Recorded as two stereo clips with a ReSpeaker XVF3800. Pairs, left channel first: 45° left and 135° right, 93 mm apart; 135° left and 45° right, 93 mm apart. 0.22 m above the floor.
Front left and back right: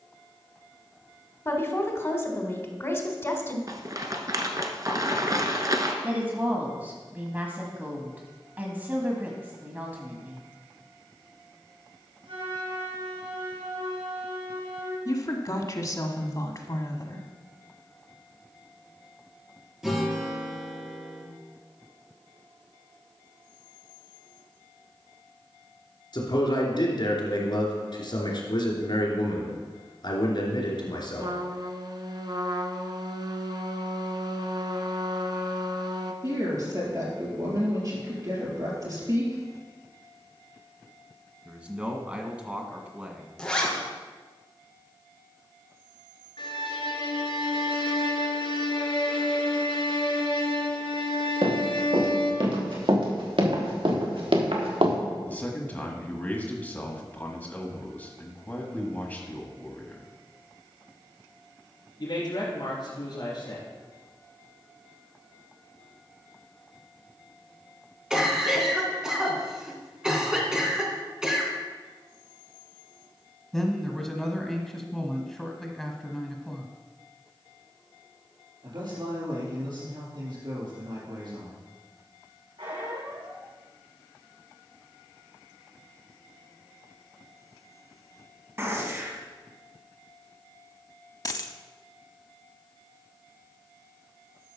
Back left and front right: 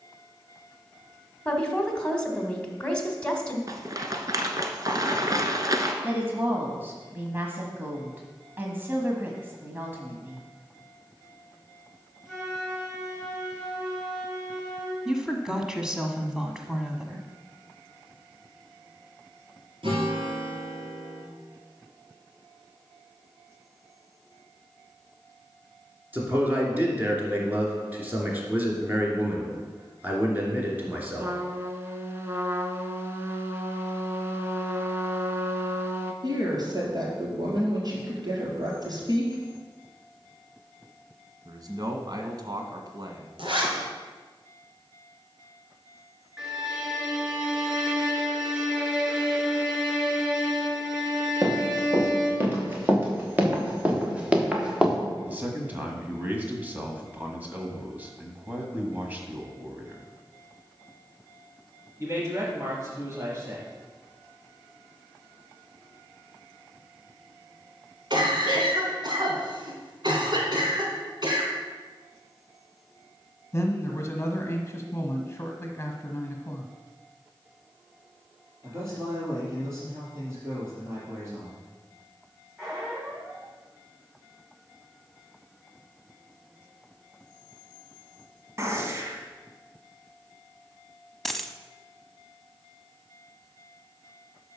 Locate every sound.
1.4 s a woman speaking: 65° left, 1.3 m
3.7 s a rattle: 90° right, 1.1 m
6.0 s a woman speaking: 85° right, 1.5 m
12.2 s a flute: 135° right, 5 m
15.1 s a woman speaking: 35° left, 1.4 m
19.8 s a guitar: 50° right, 3 m
26.1 s a man speaking: 20° left, 3 m
31.2 s a trumpet: 105° right, 1.0 m
36.2 s a woman speaking: 85° right, 4 m
41.5 s a man speaking: 65° right, 1.5 m
43.4 s a zipper: 35° right, 2.5 m
46.4 s a violin: 35° left, 1.9 m
51.4 s running footsteps: 110° right, 4.5 m; by 55.0 s 125° right, 2.5 m
55.3 s a man speaking: straight ahead, 1.5 m
62.0 s a man speaking: 10° left, 3.5 m
68.1 s a cough: 55° right, 3 m
73.5 s a man speaking: 130° left, 1.3 m
78.6 s a man speaking: 105° right, 5 m
82.6 s a squeak: 125° right, 5 m
88.6 s a gunshot: 85° right, 1.4 m
91.2 s a dropped coin: 50° left, 0.6 m